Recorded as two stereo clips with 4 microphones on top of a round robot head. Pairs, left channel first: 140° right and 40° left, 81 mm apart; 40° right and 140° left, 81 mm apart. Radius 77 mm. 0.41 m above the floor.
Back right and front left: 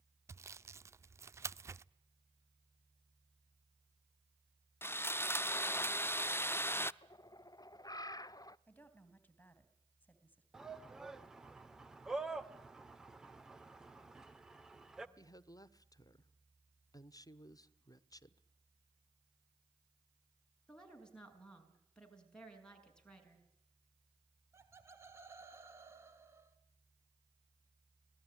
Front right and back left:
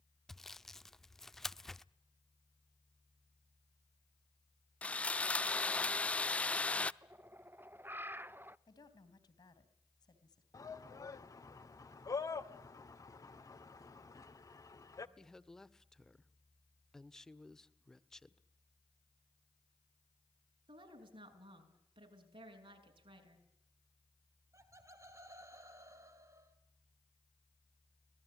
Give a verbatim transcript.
I don't know much about it, said Missus Oh! Yep. He had left her, and she was wretched. The letter was not long, but it was very like its writer.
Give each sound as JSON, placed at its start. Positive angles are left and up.
{"t": 0.3, "sound": "sawing", "azimuth_deg": 45, "distance_m": 0.6}
{"t": 4.8, "sound": "sawing", "azimuth_deg": -100, "distance_m": 0.6}
{"t": 7.0, "sound": "a bird", "azimuth_deg": -160, "distance_m": 0.6}
{"t": 8.7, "sound": "a woman speaking", "azimuth_deg": -70, "distance_m": 3.0}
{"t": 10.5, "sound": "a shout", "azimuth_deg": -45, "distance_m": 1.7}
{"t": 15.2, "sound": "a woman speaking", "azimuth_deg": -120, "distance_m": 1.1}
{"t": 20.7, "sound": "a woman speaking", "azimuth_deg": 140, "distance_m": 6.0}
{"t": 24.5, "sound": "laughter", "azimuth_deg": 95, "distance_m": 2.5}